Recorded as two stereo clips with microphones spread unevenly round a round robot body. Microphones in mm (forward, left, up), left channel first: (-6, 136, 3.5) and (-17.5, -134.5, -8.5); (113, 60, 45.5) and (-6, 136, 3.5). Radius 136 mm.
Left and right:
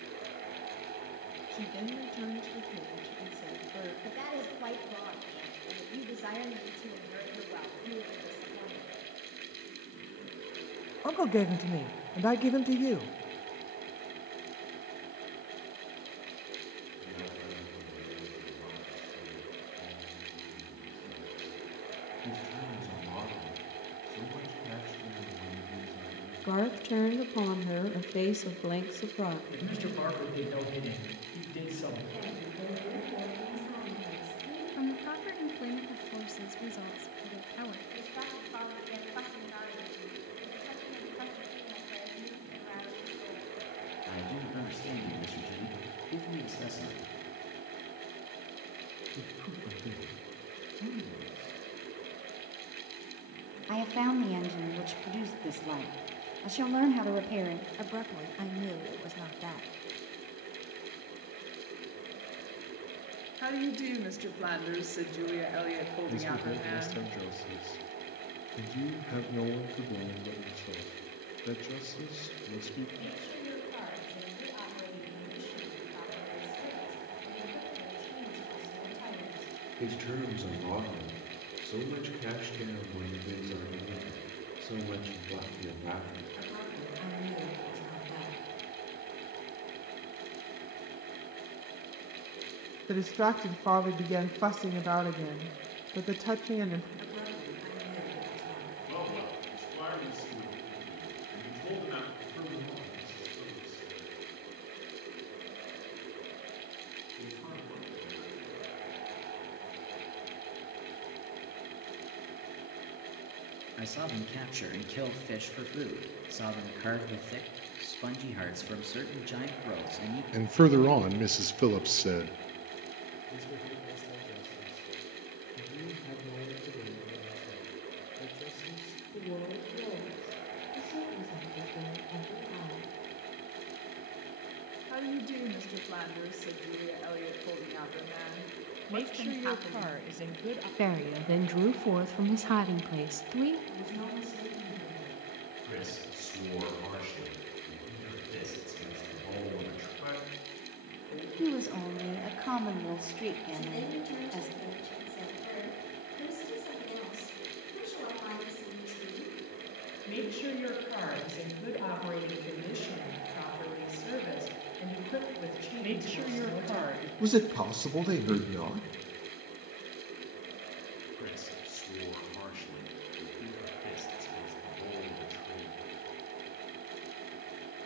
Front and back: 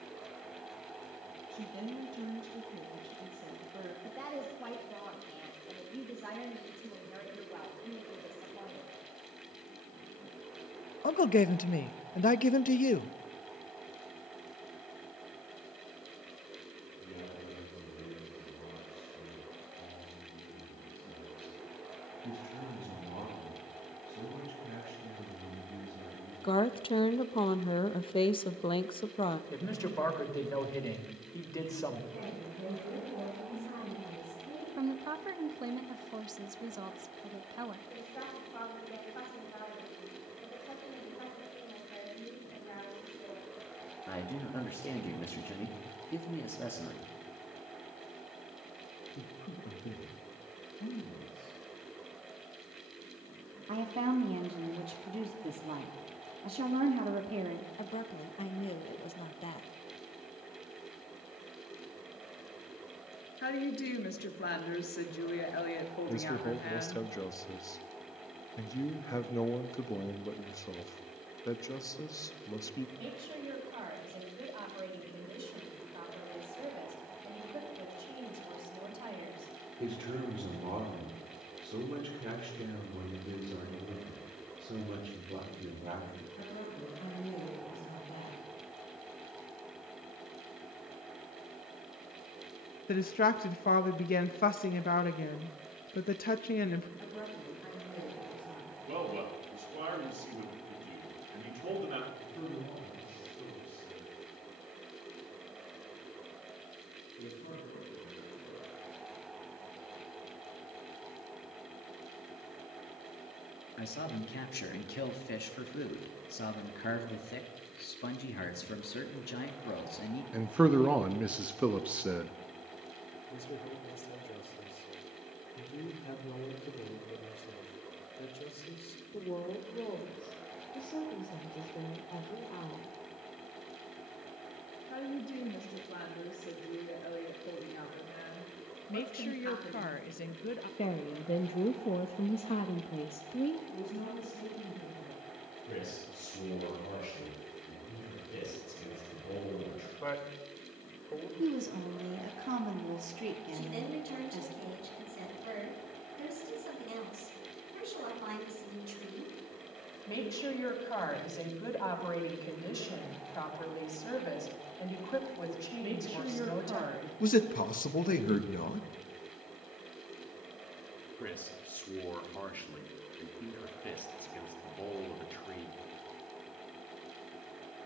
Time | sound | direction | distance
1.5 | a woman speaking | 165° right | 1.3 m
4.0 | a woman speaking | 135° right | 1.4 m
11.0 | a man speaking | 5° left | 0.5 m
17.0 | a man speaking | 100° right | 7 m
22.2 | a man speaking | 170° right | 5 m
26.4 | a woman speaking | 25° left | 0.8 m
29.5 | a man speaking | 40° left | 4 m
32.1 | a woman speaking | 160° right | 8.5 m
34.8 | a woman speaking | 130° left | 0.9 m
37.9 | a woman speaking | 115° right | 5.5 m
44.1 | a man speaking | 50° left | 1.9 m
49.1 | a man speaking | 55° right | 1.3 m
53.7 | a woman speaking | 155° right | 1.2 m
57.8 | a woman speaking | 35° right | 0.9 m
63.4 | a woman speaking | 40° right | 1.5 m
66.1 | a man speaking | 40° left | 1.3 m
73.0 | a woman speaking | 95° left | 6 m
79.8 | a man speaking | 150° right | 3 m
86.4 | a woman speaking | 95° right | 8 m
92.9 | a woman speaking | 20° right | 0.6 m
97.0 | a woman speaking | 125° right | 5.5 m
98.8 | a man speaking | 125° left | 9.5 m
102.1 | a man speaking | 115° right | 8 m
107.2 | a man speaking | 75° right | 6.5 m
113.8 | a man speaking | 40° right | 1.4 m
120.3 | a man speaking | 145° right | 0.6 m
123.3 | a man speaking | 20° left | 2.5 m
129.1 | a woman speaking | 25° left | 2.5 m
134.9 | a woman speaking | 85° right | 1.2 m
138.9 | a woman speaking | 40° right | 0.8 m
140.8 | a woman speaking | 95° right | 0.6 m
143.7 | a woman speaking | 60° right | 6 m
145.7 | a man speaking | 70° right | 9 m
150.0 | a man speaking | 45° left | 4.5 m
151.4 | a woman speaking | 175° right | 1.4 m
153.5 | a woman speaking | 145° left | 7.5 m
160.1 | a woman speaking | 35° left | 5 m
165.8 | a woman speaking | 155° right | 1.5 m
167.2 | a man speaking | 25° right | 1.1 m
171.2 | a man speaking | 50° left | 2 m